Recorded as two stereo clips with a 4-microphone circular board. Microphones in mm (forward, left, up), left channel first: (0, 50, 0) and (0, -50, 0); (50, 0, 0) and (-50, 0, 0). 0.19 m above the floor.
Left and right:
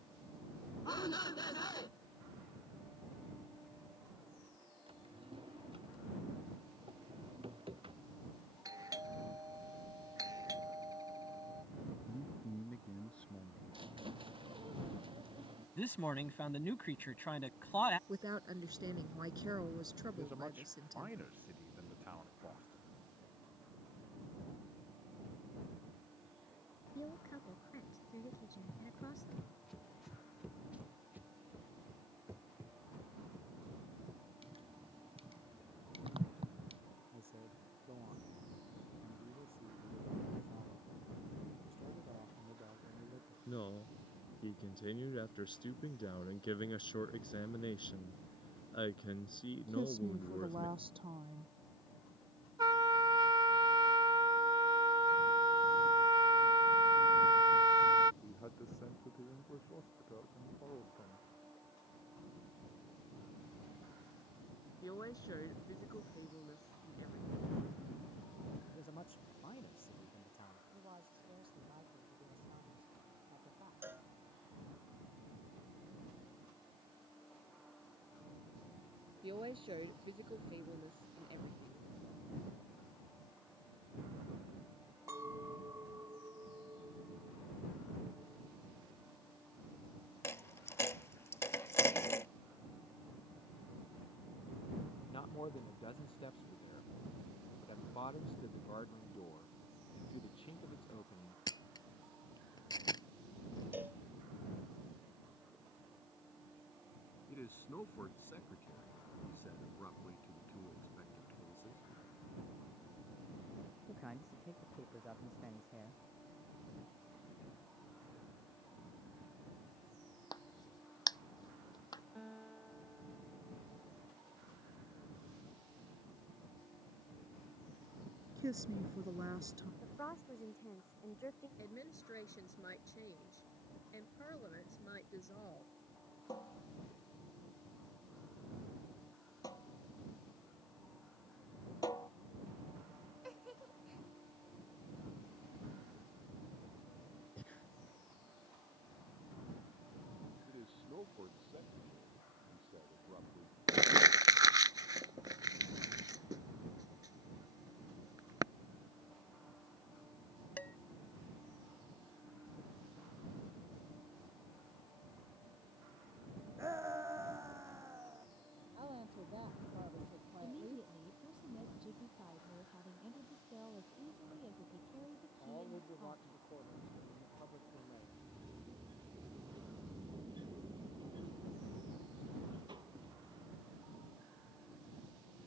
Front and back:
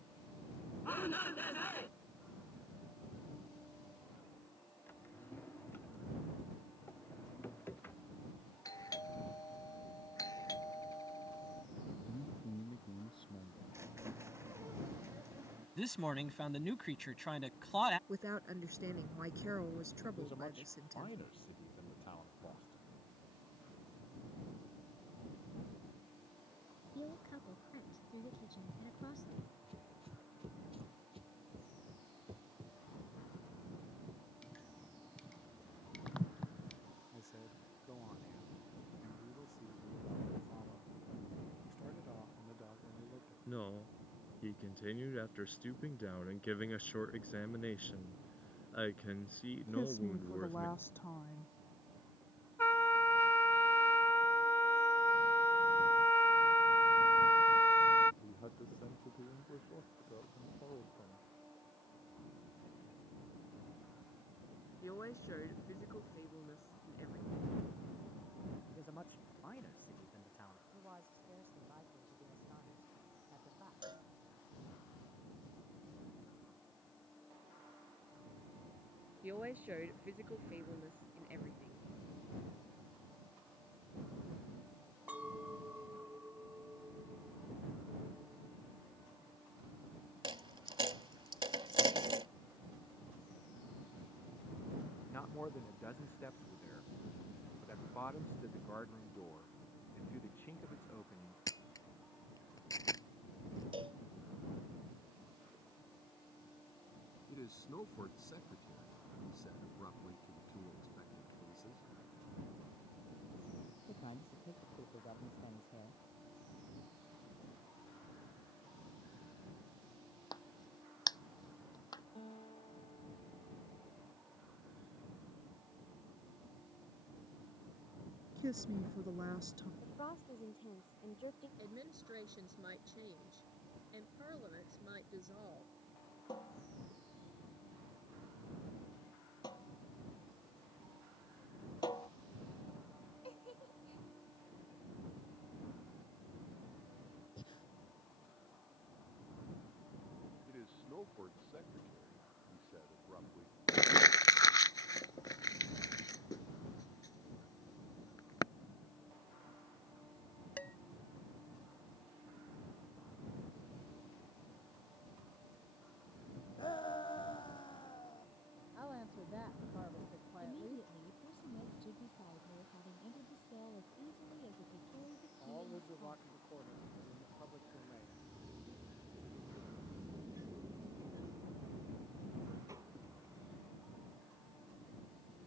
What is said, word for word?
This morning found the new creature trying to claw at without understanding why Carol was troubled by this intent. Finer city than the town of Boston. The old couple crept through the kitchen and across them. I said, go on, and we will see where the dog will follow. He started off and the dog only looked at him. No. He continued after stooping down and giving a short examination. I can see no Kiss wound me for the last time. He had to send to the English hospital and followed them. He always showed physical feebleness in everything. It was a much finer city than the town. It was scarcely likely to be a town. That's a fact. He always showed physical feebleness in everything. Not more than a dozen steps were there, but at the bottom stood the guardroom door, and through the chink of its opening, "It is Snowford's secretary," he said abruptly to the two expectant faces. Be kind as to take the papers out of Miss Fanny's hair. Kiss me for the last time. The frost was intense and drifting. Administrations might change, and parliaments might dissolve. It is Snowford's secretary, he said abruptly. I'll answer that, Carly said quietly. Immediately, Percy Meg stood beside her, having entered the cell as easily as if he carried the key. All Woodward walked to the corner was in the public domain.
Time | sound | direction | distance
0.8 | a shout | 65° left | ?
4.9 | a drawer | 65° right | ?
8.7 | a doorbell | 45° right | ?
12.1 | a man speaking | 15° left | ?
13.7 | a squeak | 120° right | ?
15.8 | a man speaking | 85° left | ?
18.1 | a woman speaking | 125° right | ?
20.1 | a man speaking | 20° right | ?
26.9 | a woman speaking | 40° left | ?
28.3 | running footsteps | 150° left | ?
34.4 | dripping | 80° right | ?
37.1 | a man speaking | 90° right | ?
43.5 | a man speaking | 75° left | ?
49.7 | a woman speaking | 65° right | ?
52.6 | a trumpet | 60° right | ?
58.2 | a man speaking | 35° left | ?
64.8 | a woman speaking | 50° left | ?
68.7 | a man speaking | 70° left | ?
70.7 | a man speaking | 110° right | ?
73.8 | a cowbell | 155° right | ?
79.2 | a woman speaking | 110° right | ?
85.1 | a clink | 120° right | ?
90.2 | a dropped coin | 150° left | ?
95.1 | a man speaking | 70° left | ?
101.5 | a camera shutter | 50° left | ?
103.7 | a cowbell | 160° right | ?
107.3 | a man speaking | 30° left | ?
113.9 | a man speaking | straight ahead | ?
120.3 | a crack | 45° left | ?
122.2 | a guitar | straight ahead | ?
128.4 | a woman speaking | 135° right | ?
129.8 | a woman speaking | 25° left | ?
131.6 | a woman speaking | 140° left | ?
136.3 | a cupboard door | 40° left | ?
143.2 | a giggle | 5° right | ?
147.4 | breathing | 15° left | ?
150.5 | a man speaking | 100° right | ?
153.7 | crumpling | 45° right | ?
160.6 | dishes clattering | 45° left | ?
166.6 | a shout | 30° right | ?
168.8 | a woman speaking | 105° right | ?
170.4 | a woman speaking | 10° right | ?
175.4 | a man speaking | 65° left | ?
177.9 | a sliding door | 125° right | ?